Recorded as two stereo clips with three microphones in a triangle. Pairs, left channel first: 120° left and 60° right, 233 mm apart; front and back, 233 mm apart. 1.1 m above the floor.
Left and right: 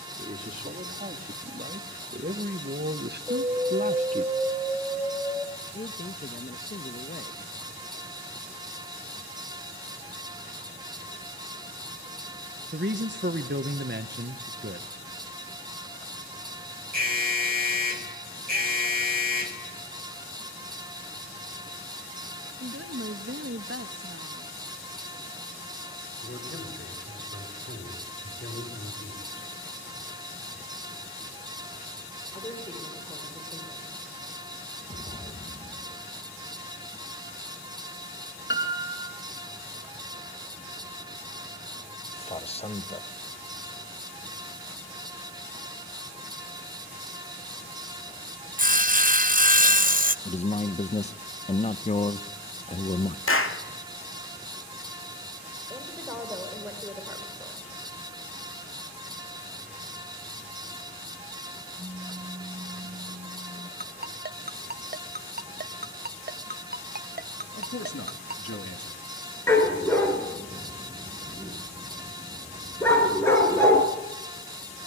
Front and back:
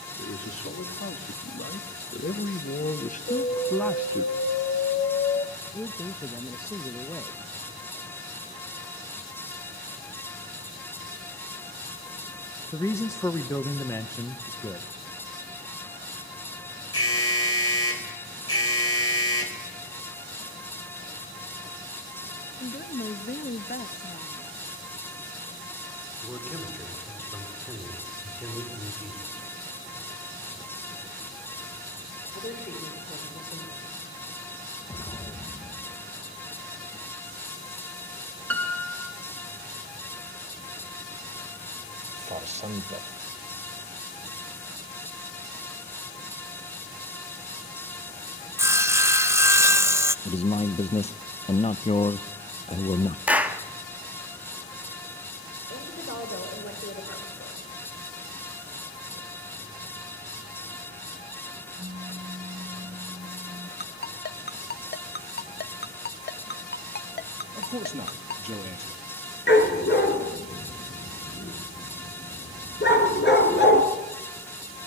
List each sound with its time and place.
0.2 s a man speaking: 5° right, 3.5 m; by 4.3 s 120° right, 1.0 m
3.3 s an alarm: 20° left, 3 m
5.7 s a man speaking: 75° left, 0.8 m
12.7 s a man speaking: 75° right, 0.9 m
16.9 s an alarm: 10° right, 5.5 m
22.6 s a woman speaking: 45° right, 1.4 m
26.2 s a man speaking: 90° left, 4.5 m
32.3 s a woman speaking: 50° left, 4.5 m
34.9 s an explosion: 70° left, 1.0 m
38.5 s a piano: 160° left, 3.5 m
42.2 s a man speaking: 155° left, 0.8 m
48.6 s sawing: 105° right, 0.9 m
50.2 s a man speaking: 65° left, 0.5 m
53.3 s a clap: 95° left, 2.0 m
55.7 s a woman speaking: 25° left, 3.5 m
61.8 s a pop: 125° right, 1.3 m
63.8 s a ringtone: 25° right, 0.5 m
67.5 s a man speaking: 115° left, 2 m
69.5 s a dog barking: 40° left, 4.5 m